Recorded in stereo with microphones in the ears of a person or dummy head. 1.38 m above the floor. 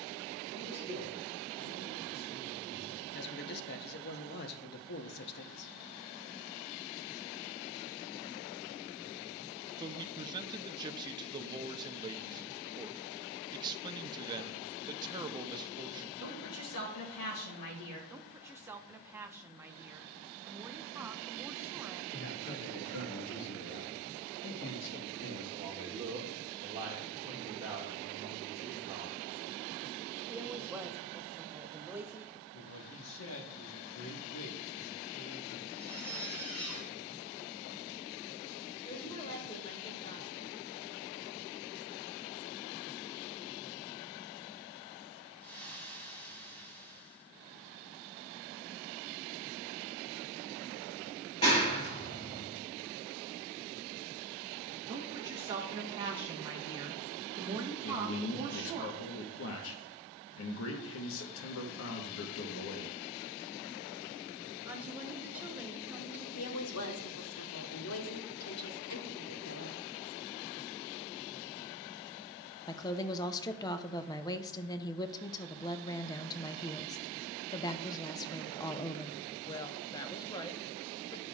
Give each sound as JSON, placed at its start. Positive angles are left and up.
{"t": 0.5, "sound": "a man speaking", "side_deg": 20, "distance_m": 2.5}
{"t": 3.1, "sound": "a man speaking", "side_deg": 50, "distance_m": 0.8}
{"t": 9.8, "sound": "a man speaking", "side_deg": -25, "distance_m": 0.6}
{"t": 16.2, "sound": "a woman speaking", "side_deg": 70, "distance_m": 1.9}
{"t": 18.1, "sound": "a woman speaking", "side_deg": -10, "distance_m": 0.7}
{"t": 22.1, "sound": "a man speaking", "side_deg": 65, "distance_m": 1.8}
{"t": 25.6, "sound": "a man speaking", "side_deg": -25, "distance_m": 1.2}
{"t": 30.3, "sound": "a woman speaking", "side_deg": -10, "distance_m": 0.6}
{"t": 32.5, "sound": "a man speaking", "side_deg": 65, "distance_m": 1.3}
{"t": 35.8, "sound": "a zipper", "side_deg": 10, "distance_m": 3.0}
{"t": 38.9, "sound": "a woman speaking", "side_deg": 25, "distance_m": 1.7}
{"t": 45.4, "sound": "frying", "side_deg": 5, "distance_m": 1.6}
{"t": 51.4, "sound": "a clap", "side_deg": 30, "distance_m": 3.0}
{"t": 54.9, "sound": "a woman speaking", "side_deg": -20, "distance_m": 1.0}
{"t": 57.8, "sound": "a man speaking", "side_deg": 65, "distance_m": 1.1}
{"t": 64.7, "sound": "a woman speaking", "side_deg": -10, "distance_m": 1.4}
{"t": 66.3, "sound": "a woman speaking", "side_deg": 75, "distance_m": 1.1}
{"t": 72.7, "sound": "a woman speaking", "side_deg": 15, "distance_m": 0.5}
{"t": 79.5, "sound": "a woman speaking", "side_deg": 15, "distance_m": 0.7}